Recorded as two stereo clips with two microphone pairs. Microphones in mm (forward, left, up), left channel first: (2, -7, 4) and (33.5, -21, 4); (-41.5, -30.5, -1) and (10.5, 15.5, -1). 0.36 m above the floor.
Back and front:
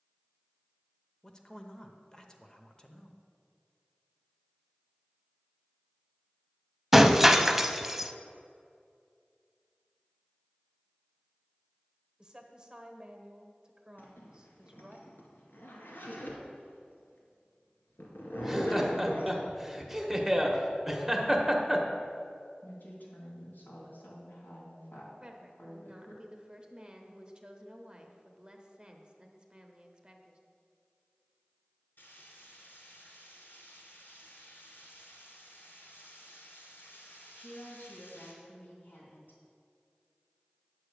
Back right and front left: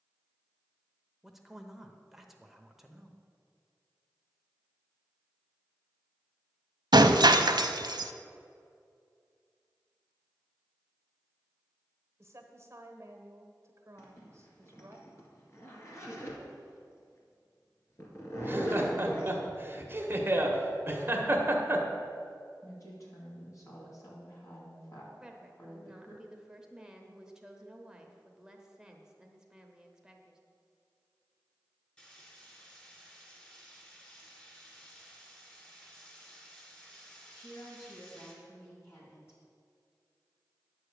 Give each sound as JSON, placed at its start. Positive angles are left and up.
{"t": 1.2, "sound": "a man speaking", "azimuth_deg": 125, "distance_m": 0.8}
{"t": 6.9, "sound": "breaking glass", "azimuth_deg": 55, "distance_m": 0.5}
{"t": 12.2, "sound": "a woman speaking", "azimuth_deg": 30, "distance_m": 1.2}
{"t": 14.0, "sound": "a zipper", "azimuth_deg": 170, "distance_m": 1.9}
{"t": 18.4, "sound": "laughter", "azimuth_deg": 50, "distance_m": 1.2}
{"t": 22.6, "sound": "a woman speaking", "azimuth_deg": 180, "distance_m": 3.0}
{"t": 25.2, "sound": "a woman speaking", "azimuth_deg": -30, "distance_m": 1.0}
{"t": 32.0, "sound": "frying", "azimuth_deg": 145, "distance_m": 1.8}
{"t": 37.3, "sound": "a woman speaking", "azimuth_deg": 175, "distance_m": 2.0}